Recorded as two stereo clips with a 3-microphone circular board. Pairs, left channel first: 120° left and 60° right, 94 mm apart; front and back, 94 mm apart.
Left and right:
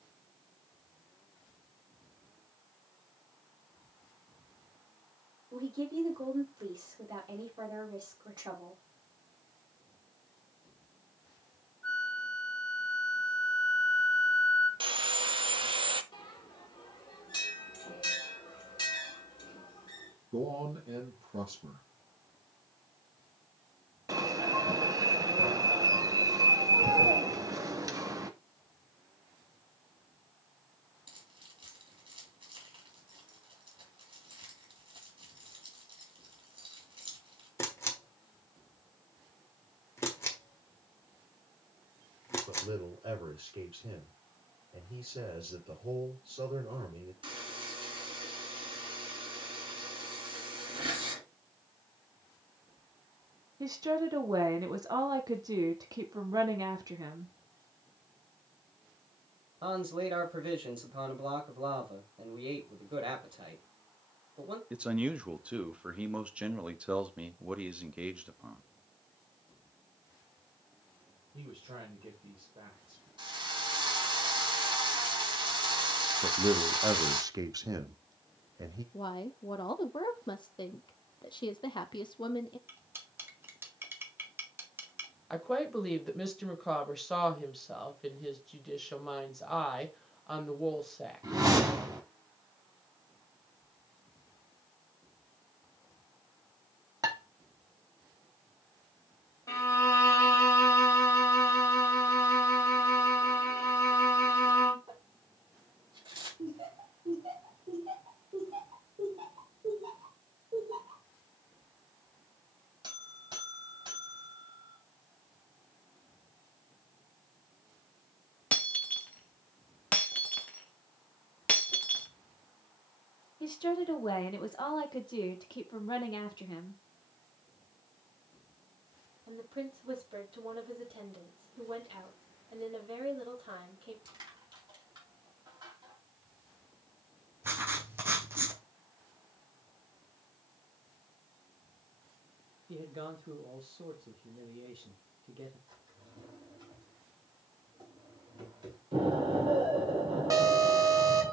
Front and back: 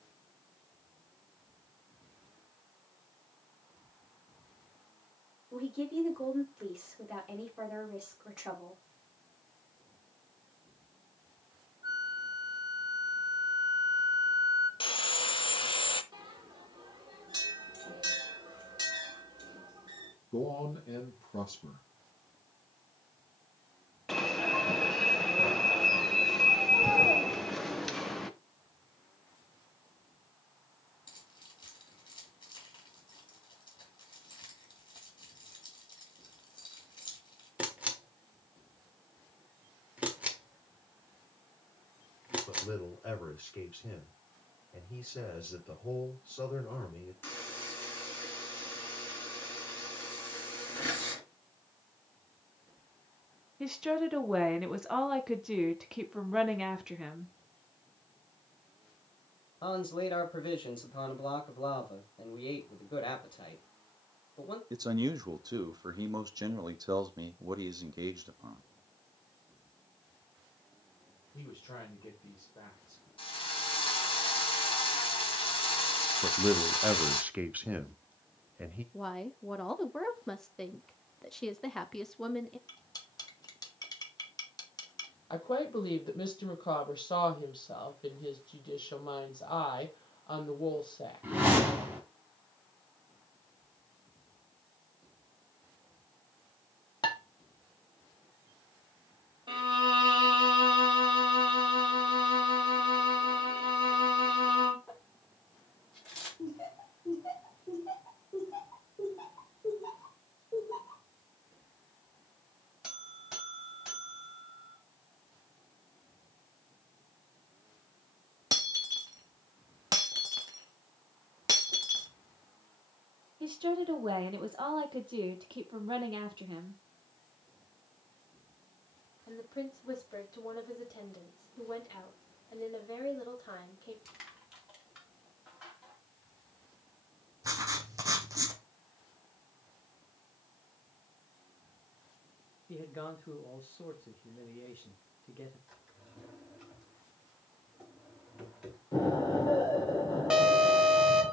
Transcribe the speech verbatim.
Will he give you the golden fleece without any further risk or trouble? Go on and prosper. But little ever escapes him, and he says that the whole Southern army... He strutted away, and it was all I could do to keep from running after him. Hans laid our provisions upon a block of lava, and we ate with a good appetite. But one... It's unusual, too, for he most generally tells me what he is engaged upon. He was trying to get these facts. But little ever escapes him, and he... Why, what all the world must think, that she is the happiest woman in... I quite believe that Mister Micawber saw himself in his judicial mind's eye on the wool sack. He strutted away, and it was all I could do to keep from running after him. And the prince whispered to one of his attendants, who went out, and in a very little time came... He had gone through all sorts of humiliation to get it.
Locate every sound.
5.5 s a woman speaking: 100° right, 3 m
11.8 s a flute: 155° right, 2.5 m
14.8 s sawing: 30° right, 0.5 m
16.1 s a bell: 145° left, 2.0 m
20.3 s a man speaking: 50° right, 1.6 m
24.1 s an alarm: 85° right, 0.8 m
31.1 s keys jangling: 35° right, 2.5 m
37.6 s a camera shutter: 120° left, 1.4 m
42.5 s a man speaking: 75° right, 4.5 m
47.2 s a buzzer: 65° right, 3 m
53.6 s a woman speaking: 95° right, 0.9 m
59.6 s a man speaking: 35° right, 2 m
64.7 s a man speaking: 135° right, 0.7 m
71.3 s a man speaking: 50° right, 3 m
73.2 s a drill: 25° right, 2 m
76.2 s a man speaking: 105° right, 0.7 m
78.9 s a woman speaking: 85° left, 0.6 m
82.7 s cutlery clinking: 5° right, 1.3 m
85.3 s a woman speaking: 30° left, 1.6 m
91.2 s a whoosh: 105° right, 3.5 m
97.0 s dishes clattering: 15° right, 1.6 m
99.5 s a violin: 165° left, 2 m
104.9 s crumpling: 85° right, 4 m
106.4 s laughter: 60° right, 2.5 m
112.8 s a buzzer: 95° right, 4.5 m
118.5 s breaking glass: 175° right, 1.0 m
123.4 s a woman speaking: 155° left, 1.3 m
129.3 s a woman speaking: 50° right, 3.5 m
134.1 s crushing: 95° right, 3.5 m
137.4 s writing: 125° right, 1.1 m
142.7 s a man speaking: 70° right, 1.7 m
145.7 s a drawer: 95° right, 4.5 m
148.9 s an explosion: 60° right, 3.5 m
150.3 s an alarm: 100° right, 1.4 m